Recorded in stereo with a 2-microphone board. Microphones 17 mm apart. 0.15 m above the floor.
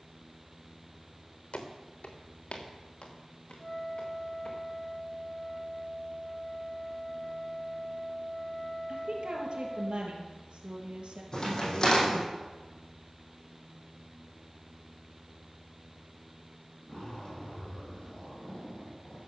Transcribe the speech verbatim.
I think I will take the money, Sylvia said.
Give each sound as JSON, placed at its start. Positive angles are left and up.
{"t": 1.5, "sound": "footsteps", "side_deg": 80, "distance_m": 2.5}
{"t": 3.6, "sound": "a flute", "side_deg": 65, "distance_m": 2.5}
{"t": 8.9, "sound": "a woman speaking", "side_deg": -65, "distance_m": 3.0}
{"t": 11.3, "sound": "a crack", "side_deg": 30, "distance_m": 4.5}
{"t": 16.9, "sound": "a zipper", "side_deg": 40, "distance_m": 6.0}